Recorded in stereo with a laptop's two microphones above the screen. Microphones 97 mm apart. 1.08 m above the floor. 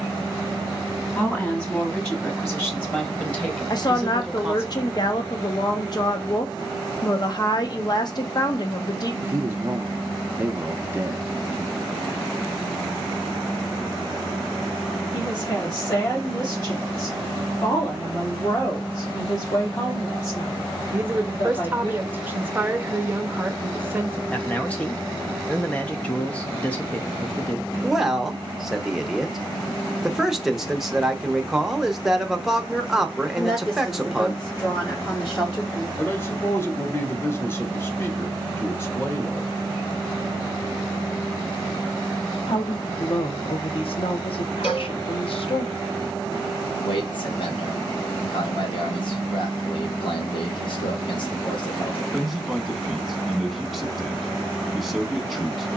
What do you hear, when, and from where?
1.1 s a woman speaking: 30° left (ahead or behind), 2.5 m; by 4.7 s 15° right (ahead or behind), 0.9 m
3.7 s a woman speaking: 45° left (ahead or behind), 0.7 m
9.2 s a man speaking: 20° right (ahead or behind), 0.5 m
15.1 s a woman speaking: 40° left (ahead or behind), 1.7 m
20.9 s a woman speaking: 20° right (ahead or behind), 0.7 m
24.3 s a man speaking: 15° left (ahead or behind), 0.5 m
27.8 s a man speaking: 5° right (ahead or behind), 0.8 m
33.4 s a woman speaking: 60° left (ahead or behind), 2 m
36.0 s a man speaking: 25° left (ahead or behind), 0.8 m
42.5 s a woman speaking: 65° left (ahead or behind), 0.6 m
44.6 s a cowbell: 65° left (ahead or behind), 3 m
46.8 s a man speaking: 55° left (ahead or behind), 1.1 m
52.1 s a man speaking: centre (ahead or behind), 1.3 m